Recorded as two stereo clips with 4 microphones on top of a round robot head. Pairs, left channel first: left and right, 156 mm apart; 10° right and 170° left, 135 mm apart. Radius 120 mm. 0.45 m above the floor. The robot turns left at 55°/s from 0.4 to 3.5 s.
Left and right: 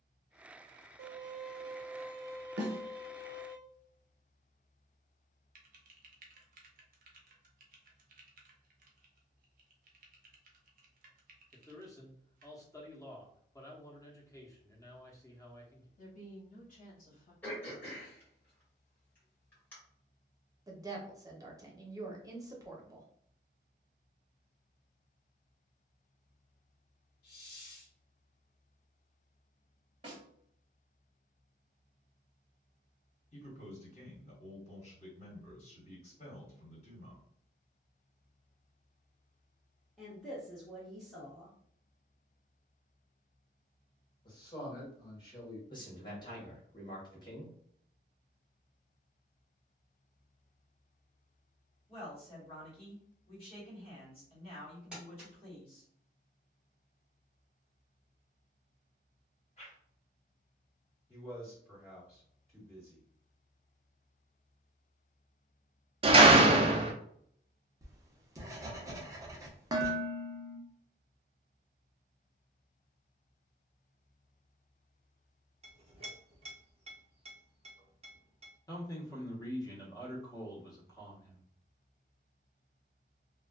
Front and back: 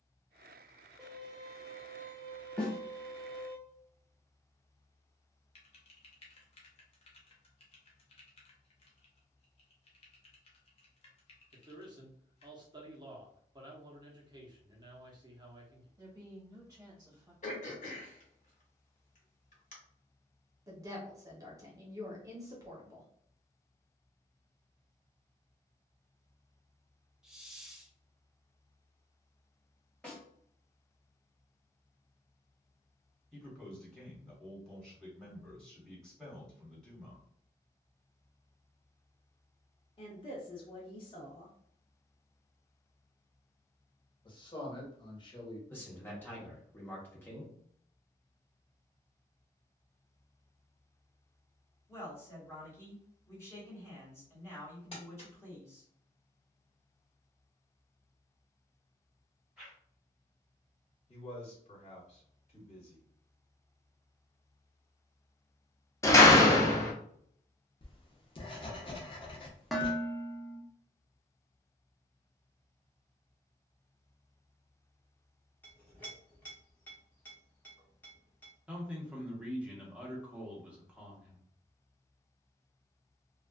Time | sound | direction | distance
1.0 | a violin | 110° right | 0.8 m
2.6 | a snare drum | 95° right | 0.5 m
5.5 | typing on a keyboard | 60° right | 0.5 m
11.5 | a man speaking | 140° left | 0.9 m
16.0 | a woman speaking | 100° left | 1.2 m
17.4 | throat clearing | 10° left | 1.1 m
20.7 | a woman speaking | 145° right | 0.9 m
27.2 | a hiss | 80° left | 0.8 m
30.0 | a snare drum | 90° right | 1.5 m
33.3 | a man speaking | 70° left | 1.7 m
40.0 | a woman speaking | straight ahead | 0.8 m
44.2 | a man speaking | 35° left | 1.3 m
45.7 | a man speaking | 50° left | 1.0 m
51.9 | a man speaking | 55° left | 1.5 m
54.9 | crumpling | 10° right | 1.4 m
59.6 | a whoosh | 85° left | 1.5 m
61.1 | a man speaking | straight ahead | 1.7 m
66.0 | a door slam | 65° right | 0.6 m
67.8 | writing | 30° right | 0.7 m
69.7 | dishes clattering | 105° right | 0.7 m
75.6 | a clink | 85° right | 0.9 m
78.7 | a man speaking | 100° left | 1.1 m